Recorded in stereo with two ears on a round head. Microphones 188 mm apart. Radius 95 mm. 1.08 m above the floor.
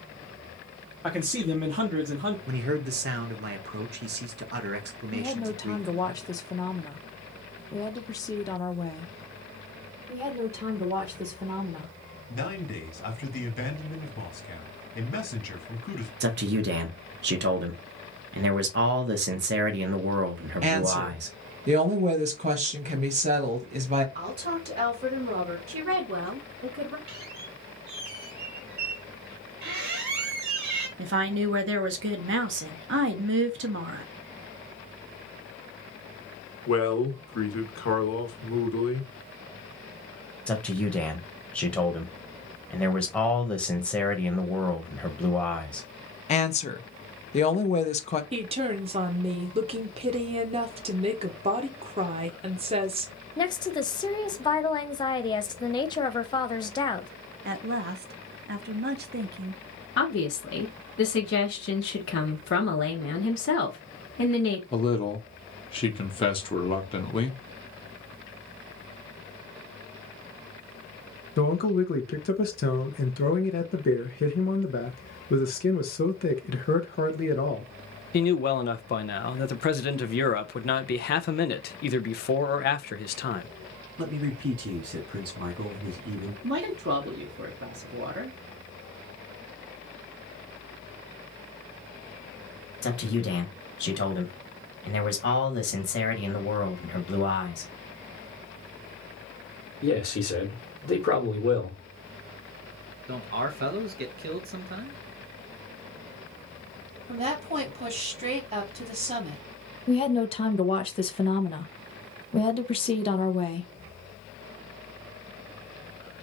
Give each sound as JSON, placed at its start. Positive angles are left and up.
{"t": 1.0, "sound": "a man speaking", "side_deg": 0, "distance_m": 1.0}
{"t": 2.5, "sound": "a man speaking", "side_deg": -50, "distance_m": 0.8}
{"t": 5.1, "sound": "a woman speaking", "side_deg": 20, "distance_m": 0.6}
{"t": 10.1, "sound": "a woman speaking", "side_deg": -15, "distance_m": 1.1}
{"t": 12.3, "sound": "a man speaking", "side_deg": 45, "distance_m": 1.4}
{"t": 16.2, "sound": "a man speaking", "side_deg": -55, "distance_m": 0.8}
{"t": 20.6, "sound": "a woman speaking", "side_deg": -35, "distance_m": 1.0}
{"t": 24.1, "sound": "a woman speaking", "side_deg": -40, "distance_m": 1.6}
{"t": 25.7, "sound": "a woman speaking", "side_deg": -75, "distance_m": 1.1}
{"t": 27.1, "sound": "a squeak", "side_deg": -50, "distance_m": 1.6}
{"t": 31.0, "sound": "a woman speaking", "side_deg": -65, "distance_m": 0.9}
{"t": 36.7, "sound": "a man speaking", "side_deg": 85, "distance_m": 1.0}
{"t": 40.5, "sound": "a man speaking", "side_deg": 5, "distance_m": 0.9}
{"t": 46.3, "sound": "a woman speaking", "side_deg": 35, "distance_m": 0.6}
{"t": 48.3, "sound": "a woman speaking", "side_deg": -30, "distance_m": 0.7}
{"t": 53.4, "sound": "a woman speaking", "side_deg": 20, "distance_m": 0.6}
{"t": 57.5, "sound": "a woman speaking", "side_deg": -50, "distance_m": 0.7}
{"t": 60.0, "sound": "a woman speaking", "side_deg": 60, "distance_m": 0.9}
{"t": 64.7, "sound": "a man speaking", "side_deg": 25, "distance_m": 0.9}
{"t": 71.4, "sound": "a man speaking", "side_deg": 50, "distance_m": 0.7}
{"t": 78.1, "sound": "a man speaking", "side_deg": 50, "distance_m": 0.5}
{"t": 84.0, "sound": "a man speaking", "side_deg": -60, "distance_m": 1.6}
{"t": 86.4, "sound": "a man speaking", "side_deg": -55, "distance_m": 0.9}
{"t": 92.8, "sound": "a man speaking", "side_deg": 60, "distance_m": 1.3}
{"t": 99.8, "sound": "a man speaking", "side_deg": 50, "distance_m": 1.1}
{"t": 103.1, "sound": "a man speaking", "side_deg": -50, "distance_m": 0.8}
{"t": 107.1, "sound": "a woman speaking", "side_deg": -35, "distance_m": 1.4}
{"t": 109.9, "sound": "a woman speaking", "side_deg": 30, "distance_m": 0.7}